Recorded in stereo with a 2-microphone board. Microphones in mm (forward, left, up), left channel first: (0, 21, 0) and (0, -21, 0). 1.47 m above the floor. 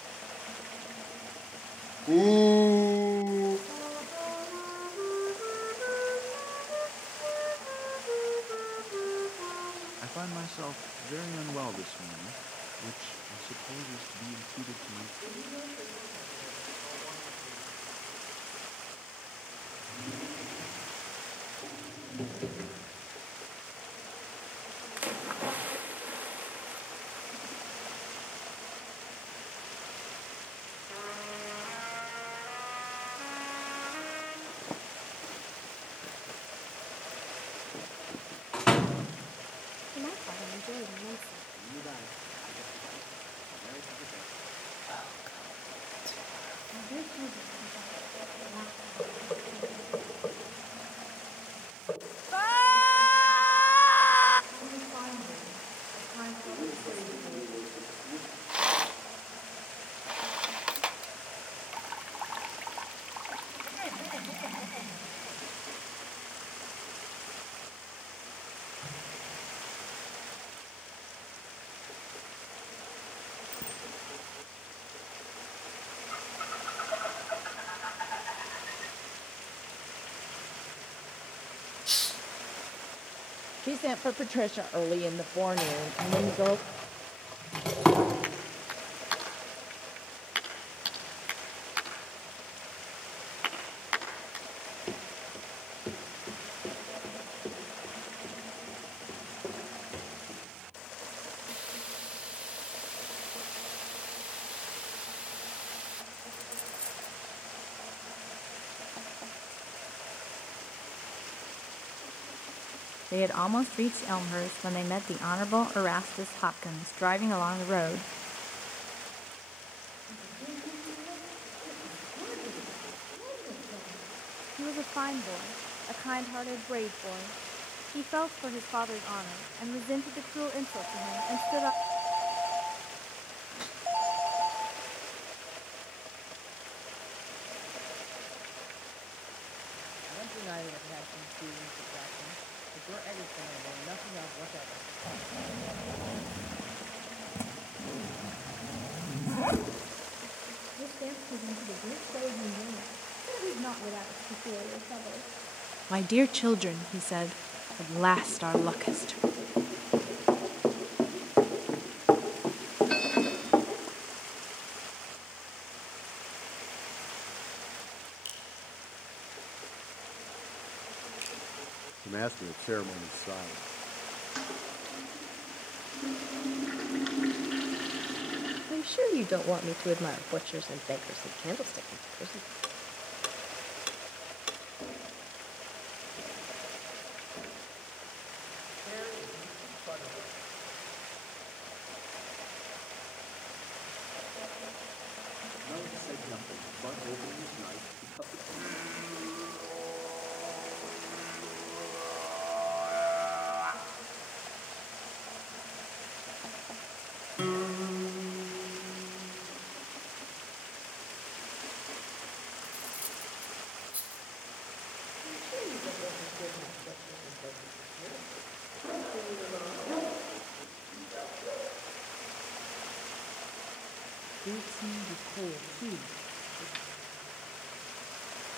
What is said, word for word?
Ooh. I find myself very unwell this morning, which I suppose is to be imputed to my... She sent for Patricia early in the forenoon, and then the girl... They had almost reached Elmhurst when they met the Honorable Erastus Hopkins driving along the road. He was a fine boy, a kind-hearted, brave boy. He felt for his father's honor and resented the cruel insult to him and stood up. One thing I have had some feelings of Jackson. If you're everything and know nothing else whatever. This dance was into the great day of New York. It is not without its peculiar troubles. My dear children, he said, at last our luck has turned. The master of ceremonies sighed. Are you sure you don't want me to admire butchers and bakers and candlestick makers? No one said nothing, but opening his knife, he cut the It seemed cold, too.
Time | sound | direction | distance
2.1 | a shout | 5° right (ahead or behind) | 0.8 m
3.7 | a flute | 25° right (ahead or behind) | 2 m
10.0 | a man speaking | 20° right (ahead or behind) | 0.9 m
15.2 | a woman speaking | 85° right | 5.5 m
19.6 | a drawer | 15° right (ahead or behind) | 8 m
25.0 | a splash | 40° right (ahead or behind) | 2.5 m
30.9 | a trumpet | 20° right (ahead or behind) | 7 m
34.5 | a zipper | 30° left (ahead or behind) | 1.0 m
38.5 | a door slam | 15° left (ahead or behind) | 2.5 m
40.0 | a woman speaking | 50° left (ahead or behind) | 0.8 m
41.5 | a man speaking | 50° left (ahead or behind) | 3 m
44.9 | whispering | 30° left (ahead or behind) | 0.8 m
46.7 | a woman speaking | 20° right (ahead or behind) | 3.5 m
49.0 | knocking | 35° left (ahead or behind) | 4.5 m
52.3 | a shout | 50° left (ahead or behind) | 0.5 m
54.5 | a woman speaking | 85° right | 6 m
56.4 | a man speaking | 60° right (ahead or behind) | 4.5 m
58.5 | a rattle | 25° right (ahead or behind) | 0.9 m
61.7 | dripping | 30° right (ahead or behind) | 0.9 m
63.6 | laughter | 20° left (ahead or behind) | 6 m
68.8 | knocking | 5° left (ahead or behind) | 8 m
73.5 | a bicycle bell | 75° left (ahead or behind) | 2 m
76.1 | a squeak | 35° left (ahead or behind) | 3.5 m
81.9 | a hiss | 5° left (ahead or behind) | 0.9 m
83.6 | a woman speaking | 15° left (ahead or behind) | 0.5 m
85.6 | a rattle | 5° left (ahead or behind) | 9 m
88.2 | a clap | 30° right (ahead or behind) | 10 m
94.9 | running footsteps | 25° right (ahead or behind) | 2 m
101.5 | frying | 25° right (ahead or behind) | 1.4 m
106.1 | a dropped coin | 20° left (ahead or behind) | 1.6 m
113.1 | a woman speaking | 60° left (ahead or behind) | 0.7 m
120.1 | a woman speaking | 40° right (ahead or behind) | 6.5 m
124.6 | a woman speaking | 50° right (ahead or behind) | 0.5 m
130.7 | a phone ringing | 50° right (ahead or behind) | 5 m
133.5 | a whoosh | 25° right (ahead or behind) | 1.6 m
140.1 | a woman speaking | 55° right (ahead or behind) | 1.2 m
145.0 | a zipper | 85° left | 2.5 m
150.8 | a woman speaking | 75° right (ahead or behind) | 1.7 m
155.9 | a woman speaking | 10° right (ahead or behind) | 0.6 m
158.2 | running footsteps | 10° right (ahead or behind) | 4.5 m
162.9 | a bell | 15° left (ahead or behind) | 1.1 m
168.2 | dripping | 70° right (ahead or behind) | 8 m
172.1 | a man speaking | 70° left (ahead or behind) | 0.8 m
174.3 | a toilet flushing | centre (ahead or behind) | 8 m
178.7 | a woman speaking | 30° right (ahead or behind) | 0.9 m
182.6 | ticking | 25° right (ahead or behind) | 3.5 m
184.8 | tapping | 70° left (ahead or behind) | 2.5 m
188.8 | a woman speaking | 45° right (ahead or behind) | 6.5 m
195.6 | a man speaking | 75° right (ahead or behind) | 4 m
198.5 | singing | 65° right (ahead or behind) | 5 m
207.4 | a guitar | 45° right (ahead or behind) | 4.5 m
212.6 | cutlery clinking | 40° right (ahead or behind) | 5 m
215.2 | a woman speaking | 5° right (ahead or behind) | 5 m
218.8 | a dog barking | 20° right (ahead or behind) | 6 m
224.4 | a woman speaking | 85° left | 1.5 m
226.8 | a snare drum | 25° left (ahead or behind) | 0.8 m